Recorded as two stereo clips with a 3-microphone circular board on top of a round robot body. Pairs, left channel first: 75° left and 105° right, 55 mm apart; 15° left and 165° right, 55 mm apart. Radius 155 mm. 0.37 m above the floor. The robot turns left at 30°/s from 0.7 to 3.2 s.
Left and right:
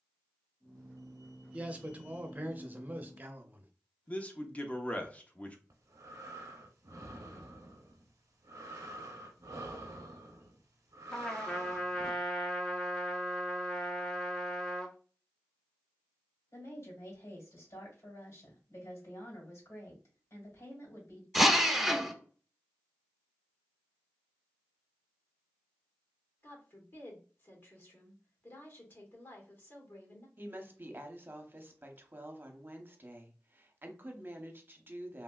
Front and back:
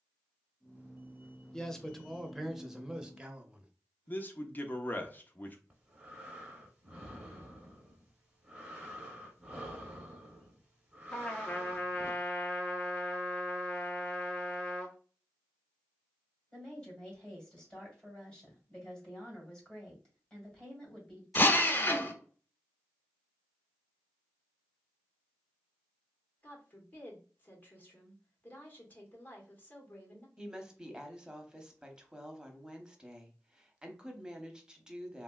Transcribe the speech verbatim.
Yes, but to all appearances, a most gallant one. This would give a rest, which The major made haste to start for Russia, because the honor was great, and the payment would be God forbid, said Tristram, that I should take the life of so brave a knight. He must be at his office by twelve on Wednesday, and could manage to do that.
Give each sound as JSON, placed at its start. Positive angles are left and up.
{"t": 1.5, "sound": "a man speaking", "azimuth_deg": -55, "distance_m": 0.9}
{"t": 4.1, "sound": "a man speaking", "azimuth_deg": 35, "distance_m": 1.0}
{"t": 5.7, "sound": "breathing", "azimuth_deg": -90, "distance_m": 0.6}
{"t": 11.1, "sound": "a trumpet", "azimuth_deg": 30, "distance_m": 1.1}
{"t": 16.5, "sound": "a woman speaking", "azimuth_deg": 90, "distance_m": 2.5}
{"t": 21.4, "sound": "a drill", "azimuth_deg": -20, "distance_m": 0.8}
{"t": 26.4, "sound": "a woman speaking", "azimuth_deg": 60, "distance_m": 1.8}
{"t": 30.4, "sound": "a woman speaking", "azimuth_deg": -95, "distance_m": 1.0}